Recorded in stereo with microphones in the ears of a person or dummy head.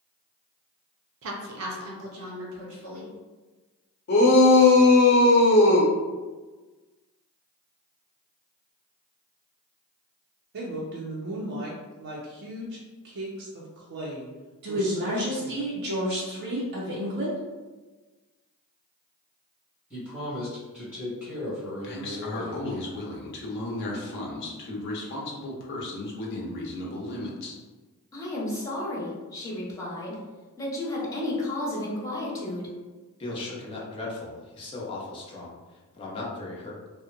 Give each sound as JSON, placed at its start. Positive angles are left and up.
{"t": 1.2, "sound": "a woman speaking", "side_deg": -70, "distance_m": 0.6}
{"t": 4.1, "sound": "a shout", "side_deg": 50, "distance_m": 0.7}
{"t": 10.5, "sound": "a woman speaking", "side_deg": -65, "distance_m": 0.5}
{"t": 14.6, "sound": "a woman speaking", "side_deg": -60, "distance_m": 0.5}
{"t": 19.9, "sound": "a man speaking", "side_deg": -5, "distance_m": 1.5}
{"t": 21.8, "sound": "a man speaking", "side_deg": 60, "distance_m": 0.9}
{"t": 28.1, "sound": "a woman speaking", "side_deg": 20, "distance_m": 0.9}
{"t": 33.2, "sound": "a man speaking", "side_deg": 30, "distance_m": 0.7}